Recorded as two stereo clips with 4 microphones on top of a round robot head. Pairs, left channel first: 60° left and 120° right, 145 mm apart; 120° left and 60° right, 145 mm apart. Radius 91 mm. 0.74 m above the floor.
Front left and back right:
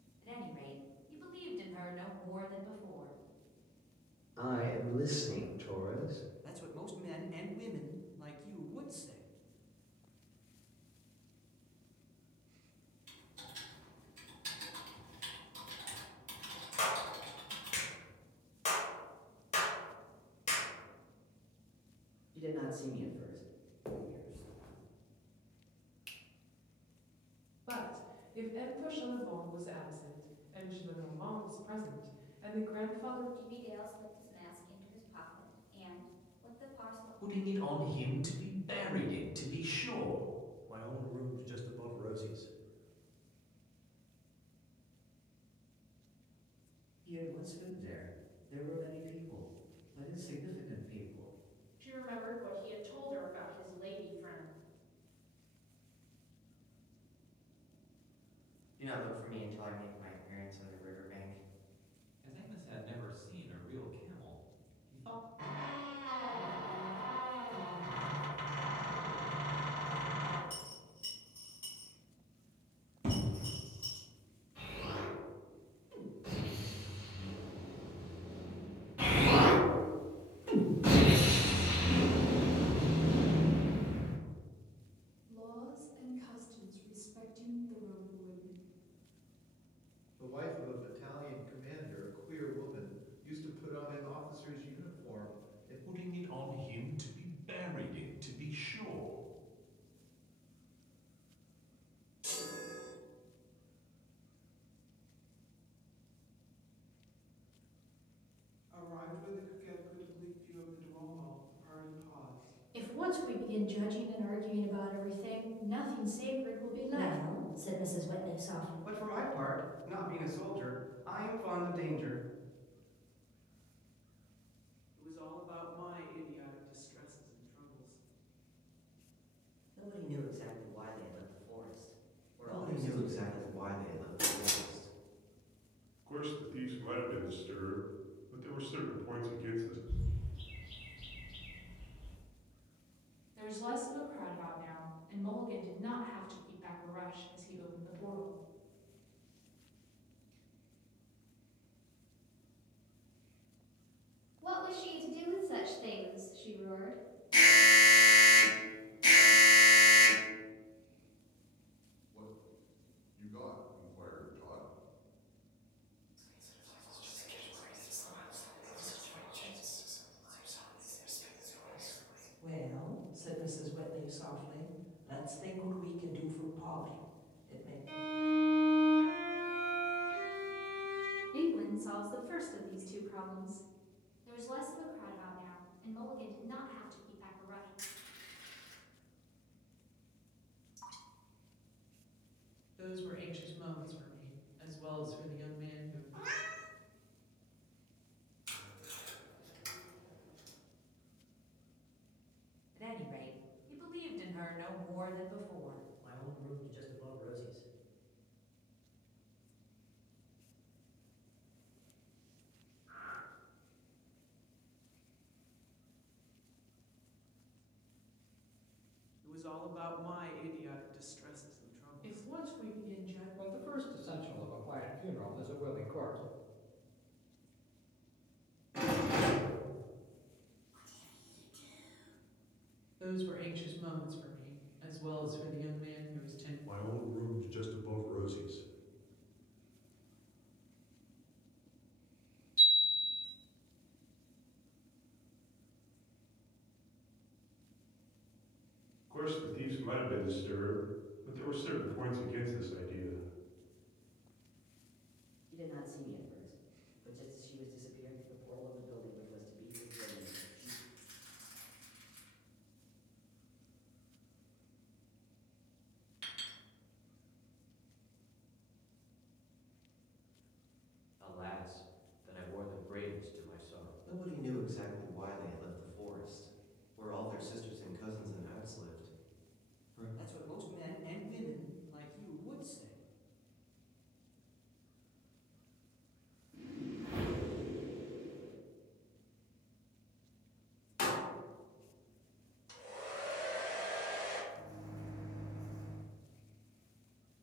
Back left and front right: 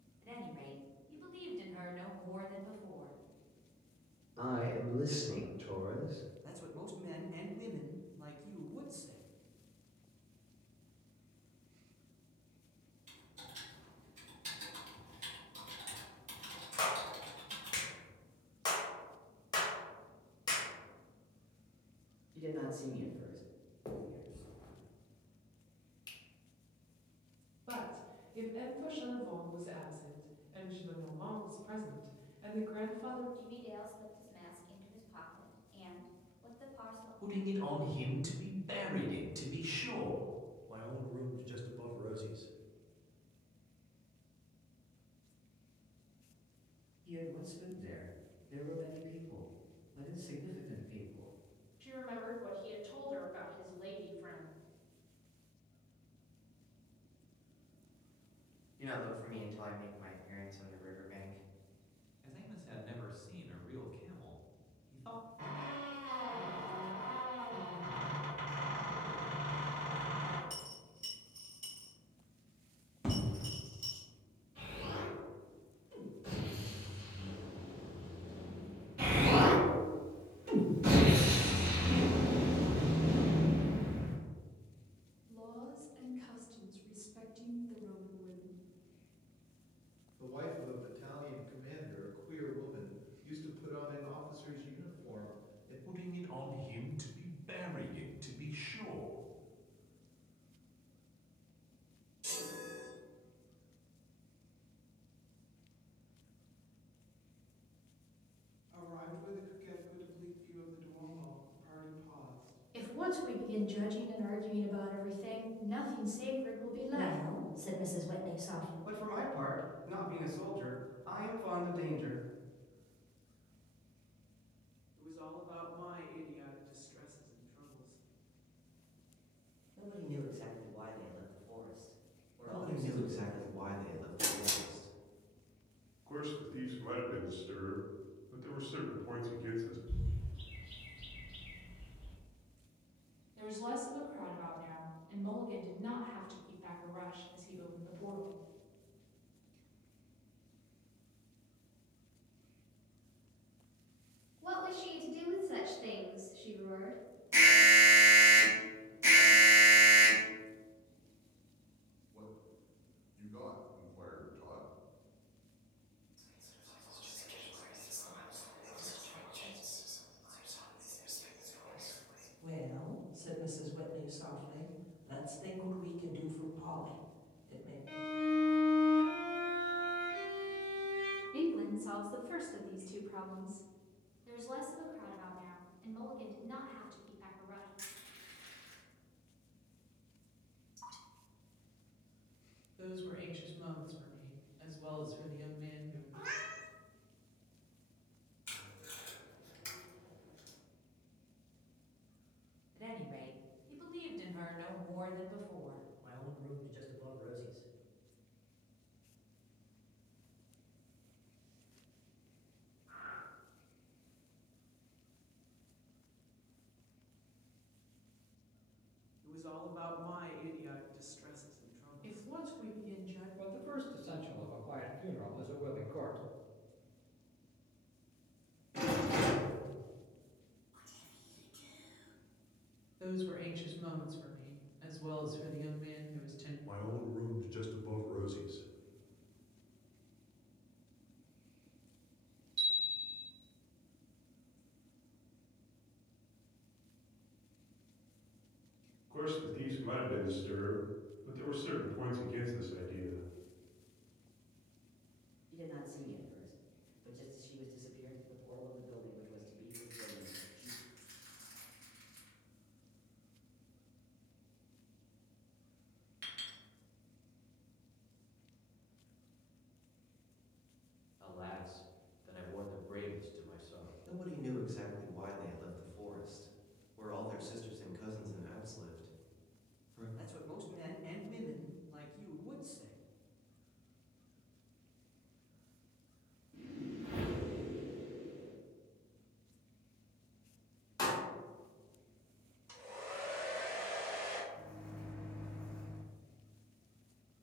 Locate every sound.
0.2 s a woman speaking: 15° left, 0.9 m; by 3.2 s 80° right, 1.5 m
4.4 s a man speaking: 60° right, 1.4 m
6.4 s a man speaking: 35° right, 0.5 m
13.1 s typing on a keyboard: 95° right, 1.0 m
16.8 s a clap: 65° left, 0.7 m
22.4 s a man speaking: 65° right, 1.3 m
23.9 s a finger snap: 150° left, 0.7 m
27.7 s a woman speaking: 80° right, 0.8 m
33.4 s a woman speaking: 50° left, 1.1 m
37.2 s a man speaking: straight ahead, 0.8 m
40.7 s a man speaking: 80° right, 0.6 m
47.0 s a man speaking: 80° right, 1.7 m
51.8 s a woman speaking: 135° right, 0.8 m
58.8 s a man speaking: 65° left, 1.0 m
62.2 s a man speaking: 150° right, 0.8 m
65.4 s a squeak: 90° right, 1.7 m
70.5 s a dropped coin: 20° right, 1.2 m
73.0 s an explosion: 145° right, 0.7 m
74.5 s an explosion: 30° right, 1.6 m
79.0 s an explosion: 45° right, 1.0 m
85.3 s a woman speaking: 135° right, 0.9 m
90.2 s a man speaking: 25° right, 1.7 m
95.9 s a man speaking: 130° right, 0.5 m
102.2 s a chime: 40° right, 1.3 m
108.7 s a woman speaking: 45° right, 1.3 m
112.7 s a woman speaking: 140° right, 1.0 m
116.9 s a woman speaking: 40° left, 0.9 m
118.8 s a man speaking: 40° right, 1.0 m
125.0 s a woman speaking: 15° right, 1.3 m
129.8 s a man speaking: 105° right, 1.4 m
132.5 s a man speaking: 35° right, 0.7 m
134.2 s a camera shutter: 45° right, 1.3 m
136.1 s a man speaking: 120° right, 0.8 m
139.9 s a bird: 35° right, 1.2 m
143.4 s a woman speaking: 30° right, 1.1 m
154.4 s a woman speaking: 75° right, 0.8 m
157.3 s an alarm: 10° left, 0.7 m
162.1 s a man speaking: 15° left, 1.1 m
166.2 s whispering: 100° right, 1.5 m
172.4 s a woman speaking: 40° right, 1.4 m
177.9 s a violin: 155° right, 1.0 m
181.3 s a woman speaking: 60° right, 1.2 m
184.3 s a woman speaking: 10° left, 0.8 m
187.8 s crushing: 65° right, 1.2 m
190.8 s dripping: 35° right, 1.6 m
192.8 s a woman speaking: 30° right, 1.3 m
196.1 s a cat meowing: 85° right, 0.5 m
198.5 s tape being pulled: 170° right, 1.1 m
202.8 s a woman speaking: 80° right, 0.7 m
206.0 s a man speaking: straight ahead, 1.0 m
212.9 s breathing: 145° right, 1.1 m
219.2 s a woman speaking: 30° right, 0.6 m
222.0 s a woman speaking: 40° right, 1.1 m
223.4 s a man speaking: 70° right, 1.0 m
228.7 s a rattle: 50° right, 0.6 m
230.7 s whispering: 85° right, 1.4 m
233.0 s a woman speaking: 100° right, 1.0 m
236.7 s a man speaking: 80° left, 0.5 m
242.6 s a chime: 115° right, 1.2 m
249.1 s a man speaking: 85° right, 1.7 m
255.5 s a man speaking: 5° right, 1.5 m
259.7 s crushing: 70° right, 1.2 m
266.2 s a clink: 70° right, 0.8 m
271.2 s a man speaking: 105° left, 0.7 m
274.1 s a man speaking: 30° left, 0.8 m
280.2 s a man speaking: 20° left, 0.5 m
286.5 s a whoosh: 60° right, 0.8 m
291.0 s a pop: 60° left, 0.6 m
292.7 s a hair dryer: 5° left, 1.2 m
294.5 s a microwave: 160° right, 0.5 m